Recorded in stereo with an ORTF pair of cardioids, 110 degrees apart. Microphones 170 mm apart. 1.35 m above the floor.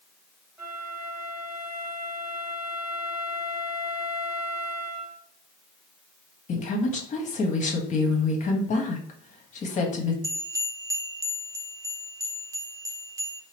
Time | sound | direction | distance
0.6 | a flute | 5° right | 1.6 m
6.5 | a woman speaking | 45° left | 1.6 m
10.2 | a bell | 20° right | 1.1 m